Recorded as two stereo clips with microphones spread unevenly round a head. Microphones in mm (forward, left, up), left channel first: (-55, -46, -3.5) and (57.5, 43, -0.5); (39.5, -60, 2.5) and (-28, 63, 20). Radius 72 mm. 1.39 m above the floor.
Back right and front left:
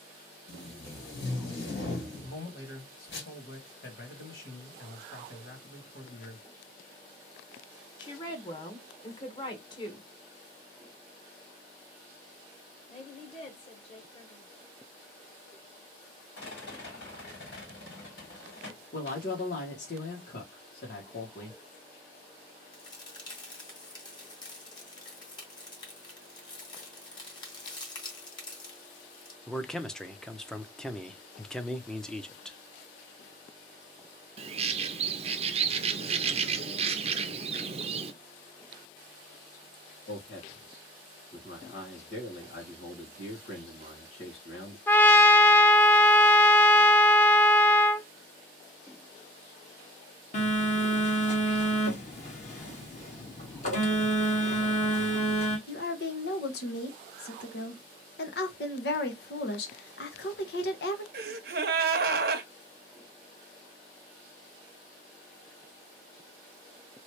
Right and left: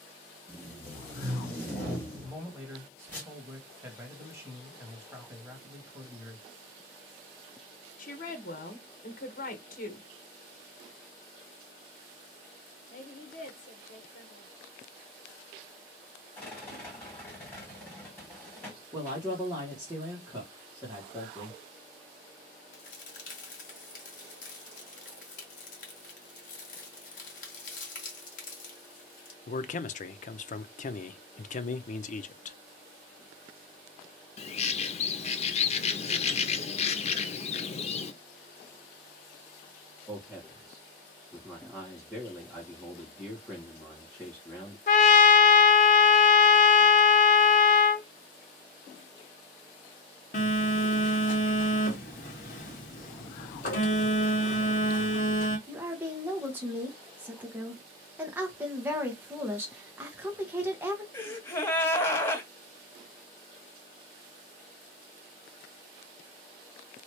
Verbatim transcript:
A moment later, Cecil Wick had righted the machine and was dropping rapidly toward the earth. She read well and could write, too. Maybe he did, said Jake Grimley. Well, I draw the line at stealing a cook, said I coldly. The word chemistry comes from chemi, and chemi means Egypt. Oh heavens, with my eyes barely I behold a dear friend of mine chased round. You are being noble to me, said the girl. And I've been very foolish. I've complicated everything.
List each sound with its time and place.
0.5 s tape being pulled: 145° right, 2.5 m
2.2 s a man speaking: 165° right, 1.7 m
8.0 s a woman speaking: 80° right, 1.1 m
12.9 s a woman speaking: 90° right, 1.6 m
16.4 s a rattle: 140° right, 2.5 m
18.9 s a woman speaking: 170° right, 1.3 m
22.7 s a crack: 85° right, 1.9 m
29.5 s a man speaking: 55° right, 0.5 m
34.4 s a bird: 15° right, 0.5 m
40.1 s a man speaking: 145° right, 1.5 m
44.9 s a trumpet: 70° right, 0.5 m
50.3 s a phone buzzing: 100° right, 1.5 m
55.7 s a woman speaking: 165° right, 1.1 m
61.1 s a gasp: 15° left, 0.7 m